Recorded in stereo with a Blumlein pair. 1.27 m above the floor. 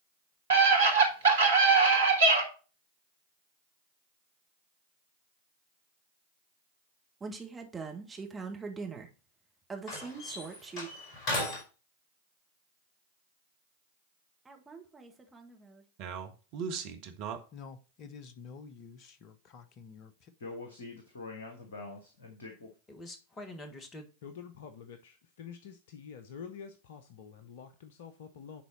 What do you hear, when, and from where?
0.5 s a scream: 65° right, 3.5 m
7.2 s a woman speaking: 15° right, 1.8 m
9.9 s a door slam: 40° left, 5 m
14.4 s a woman speaking: 10° right, 1.9 m
16.0 s a man speaking: 45° right, 1.5 m
17.5 s a man speaking: 40° left, 1.0 m
20.4 s a man speaking: 65° left, 1.4 m
22.9 s a man speaking: 25° left, 1.6 m
24.2 s a man speaking: 55° left, 0.7 m